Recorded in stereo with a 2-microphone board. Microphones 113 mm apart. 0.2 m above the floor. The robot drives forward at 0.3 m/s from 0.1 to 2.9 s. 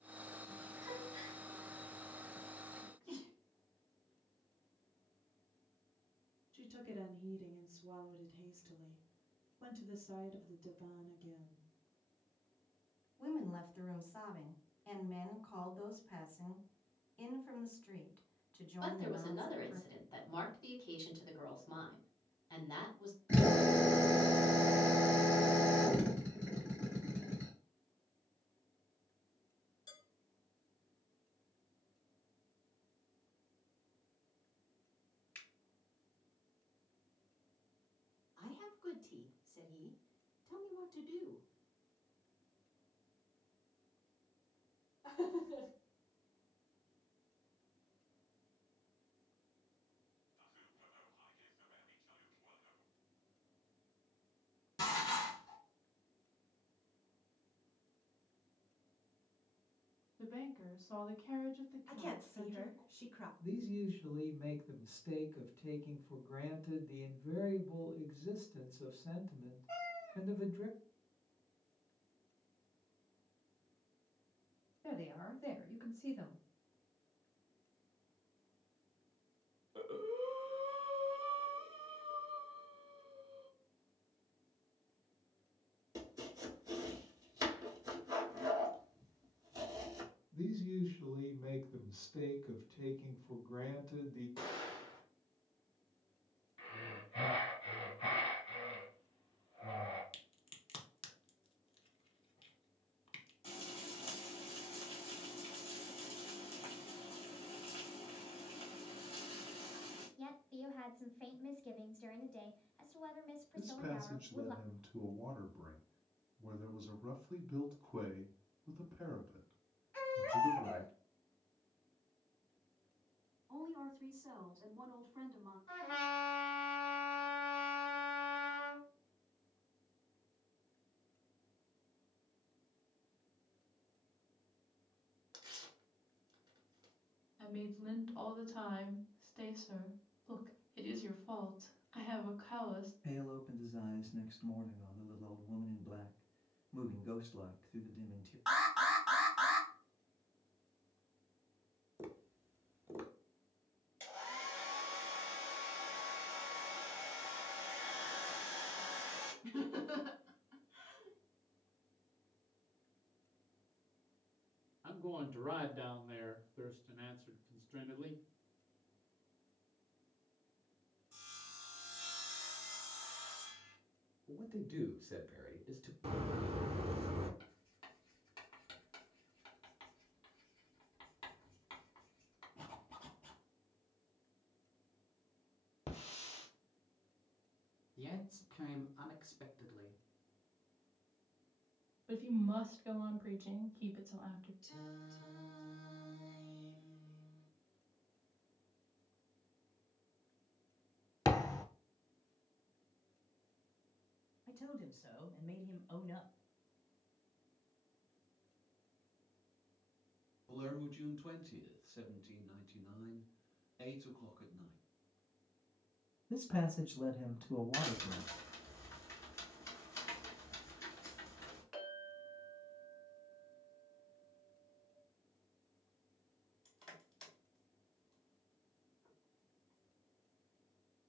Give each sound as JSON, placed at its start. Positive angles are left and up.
{"t": 0.8, "sound": "a gasp", "side_deg": -30, "distance_m": 0.9}
{"t": 2.8, "sound": "a sneeze", "side_deg": 5, "distance_m": 1.6}
{"t": 6.5, "sound": "a woman speaking", "side_deg": -35, "distance_m": 1.2}
{"t": 13.2, "sound": "a woman speaking", "side_deg": 15, "distance_m": 1.1}
{"t": 18.8, "sound": "a woman speaking", "side_deg": 40, "distance_m": 1.5}
{"t": 23.3, "sound": "a drill", "side_deg": 10, "distance_m": 2.0}
{"t": 29.9, "sound": "dishes clattering", "side_deg": 40, "distance_m": 2.0}
{"t": 35.4, "sound": "a finger snap", "side_deg": 20, "distance_m": 0.8}
{"t": 38.4, "sound": "a woman speaking", "side_deg": 35, "distance_m": 1.8}
{"t": 45.0, "sound": "laughter", "side_deg": 45, "distance_m": 1.6}
{"t": 50.4, "sound": "whispering", "side_deg": 50, "distance_m": 2.0}
{"t": 54.8, "sound": "dishes clattering", "side_deg": 35, "distance_m": 1.3}
{"t": 60.2, "sound": "a woman speaking", "side_deg": 25, "distance_m": 1.5}
{"t": 61.9, "sound": "a woman speaking", "side_deg": 20, "distance_m": 1.3}
{"t": 63.4, "sound": "a man speaking", "side_deg": 25, "distance_m": 1.2}
{"t": 69.7, "sound": "a cat meowing", "side_deg": 25, "distance_m": 1.5}
{"t": 74.8, "sound": "a woman speaking", "side_deg": 25, "distance_m": 1.1}
{"t": 79.8, "sound": "breathing", "side_deg": -50, "distance_m": 0.6}
{"t": 86.0, "sound": "chopping", "side_deg": -30, "distance_m": 0.8}
{"t": 90.3, "sound": "a man speaking", "side_deg": 35, "distance_m": 1.2}
{"t": 94.4, "sound": "an explosion", "side_deg": 45, "distance_m": 1.9}
{"t": 96.6, "sound": "breathing", "side_deg": 55, "distance_m": 1.6}
{"t": 100.1, "sound": "a crack", "side_deg": 55, "distance_m": 0.7}
{"t": 103.4, "sound": "frying", "side_deg": 55, "distance_m": 1.9}
{"t": 110.2, "sound": "a woman speaking", "side_deg": 15, "distance_m": 1.0}
{"t": 113.5, "sound": "a man speaking", "side_deg": -10, "distance_m": 1.9}
{"t": 119.9, "sound": "a baby crying", "side_deg": 15, "distance_m": 2.0}
{"t": 123.5, "sound": "a woman speaking", "side_deg": -20, "distance_m": 1.7}
{"t": 125.7, "sound": "a trumpet", "side_deg": 45, "distance_m": 2.5}
{"t": 135.3, "sound": "tearing paper", "side_deg": -40, "distance_m": 0.9}
{"t": 137.4, "sound": "a woman speaking", "side_deg": 10, "distance_m": 1.2}
{"t": 143.0, "sound": "a man speaking", "side_deg": 20, "distance_m": 1.0}
{"t": 148.5, "sound": "an alarm", "side_deg": 0, "distance_m": 0.9}
{"t": 152.0, "sound": "tapping", "side_deg": -20, "distance_m": 0.6}
{"t": 154.0, "sound": "a hair dryer", "side_deg": 20, "distance_m": 1.9}
{"t": 159.4, "sound": "laughter", "side_deg": -15, "distance_m": 2.0}
{"t": 164.8, "sound": "a man speaking", "side_deg": -20, "distance_m": 1.2}
{"t": 171.1, "sound": "sawing", "side_deg": -10, "distance_m": 2.0}
{"t": 174.3, "sound": "a man speaking", "side_deg": -20, "distance_m": 1.1}
{"t": 176.0, "sound": "a bird", "side_deg": -60, "distance_m": 0.5}
{"t": 177.4, "sound": "writing", "side_deg": 45, "distance_m": 1.4}
{"t": 182.6, "sound": "a zipper", "side_deg": 10, "distance_m": 1.2}
{"t": 185.9, "sound": "a hiss", "side_deg": 80, "distance_m": 1.0}
{"t": 188.0, "sound": "a man speaking", "side_deg": 40, "distance_m": 2.5}
{"t": 192.1, "sound": "a woman speaking", "side_deg": -20, "distance_m": 1.0}
{"t": 194.6, "sound": "singing", "side_deg": 30, "distance_m": 2.0}
{"t": 201.2, "sound": "a thud", "side_deg": 35, "distance_m": 0.5}
{"t": 204.5, "sound": "a man speaking", "side_deg": 20, "distance_m": 1.1}
{"t": 210.5, "sound": "a man speaking", "side_deg": 30, "distance_m": 1.2}
{"t": 216.3, "sound": "a man speaking", "side_deg": 15, "distance_m": 1.1}
{"t": 217.7, "sound": "a crack", "side_deg": 25, "distance_m": 1.0}
{"t": 221.7, "sound": "a clink", "side_deg": -5, "distance_m": 1.6}
{"t": 226.7, "sound": "crushing", "side_deg": 5, "distance_m": 1.8}